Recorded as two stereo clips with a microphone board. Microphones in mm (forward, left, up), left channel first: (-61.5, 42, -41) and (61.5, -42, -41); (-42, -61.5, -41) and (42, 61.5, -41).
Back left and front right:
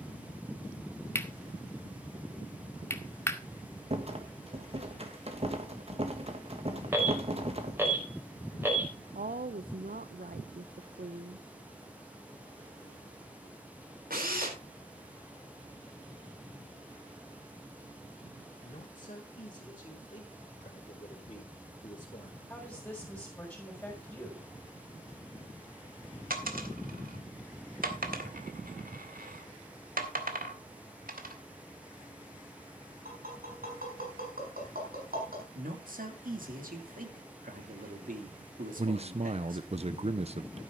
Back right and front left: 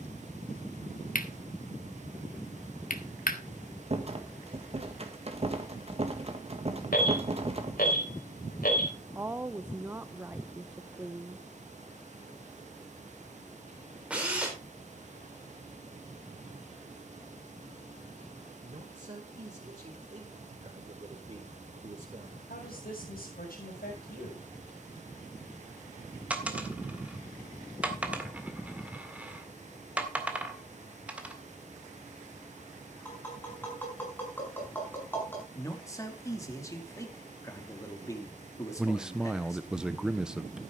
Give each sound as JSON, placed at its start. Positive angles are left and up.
{"t": 1.1, "sound": "cutlery clinking", "azimuth_deg": -145, "distance_m": 1.2}
{"t": 3.9, "sound": "a rattle", "azimuth_deg": 10, "distance_m": 1.6}
{"t": 6.9, "sound": "an alarm", "azimuth_deg": -110, "distance_m": 4.5}
{"t": 9.2, "sound": "a woman speaking", "azimuth_deg": -20, "distance_m": 0.5}
{"t": 14.1, "sound": "a drill", "azimuth_deg": -25, "distance_m": 4.0}
{"t": 18.6, "sound": "a man speaking", "azimuth_deg": 95, "distance_m": 4.0}
{"t": 22.5, "sound": "a woman speaking", "azimuth_deg": -135, "distance_m": 5.0}
{"t": 26.3, "sound": "a dropped coin", "azimuth_deg": -25, "distance_m": 1.9}
{"t": 33.0, "sound": "tapping", "azimuth_deg": -50, "distance_m": 6.0}
{"t": 35.5, "sound": "a man speaking", "azimuth_deg": -55, "distance_m": 2.5}
{"t": 38.8, "sound": "a man speaking", "azimuth_deg": -25, "distance_m": 0.5}